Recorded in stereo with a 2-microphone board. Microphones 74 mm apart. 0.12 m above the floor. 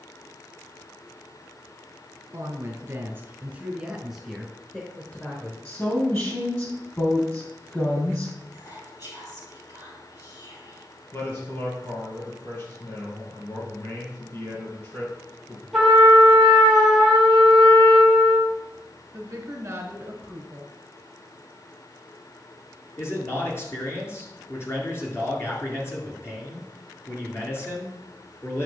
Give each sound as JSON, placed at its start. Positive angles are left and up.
{"t": 2.3, "sound": "a woman speaking", "side_deg": -40, "distance_m": 1.7}
{"t": 5.7, "sound": "a woman speaking", "side_deg": 35, "distance_m": 3.0}
{"t": 8.5, "sound": "whispering", "side_deg": 60, "distance_m": 3.0}
{"t": 11.1, "sound": "a man speaking", "side_deg": 35, "distance_m": 3.0}
{"t": 15.7, "sound": "a trumpet", "side_deg": 0, "distance_m": 2.0}
{"t": 19.1, "sound": "a woman speaking", "side_deg": -30, "distance_m": 1.2}
{"t": 23.0, "sound": "a man speaking", "side_deg": 35, "distance_m": 2.0}